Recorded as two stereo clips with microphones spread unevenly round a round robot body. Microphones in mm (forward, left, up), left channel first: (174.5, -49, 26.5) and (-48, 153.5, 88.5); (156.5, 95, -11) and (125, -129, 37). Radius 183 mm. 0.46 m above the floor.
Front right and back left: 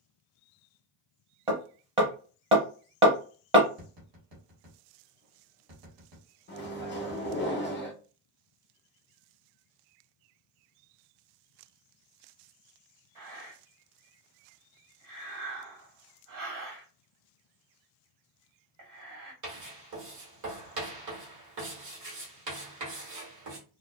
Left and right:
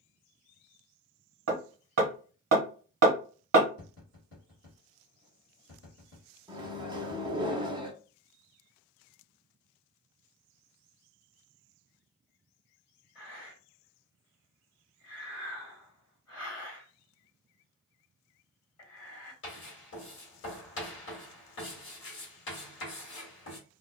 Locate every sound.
1.5 s hammering: 150° right, 0.5 m
3.8 s tapping: 140° left, 1.2 m
6.5 s a microwave: 20° right, 0.9 m
13.2 s breathing: 115° left, 1.4 m
19.4 s writing: 105° left, 1.4 m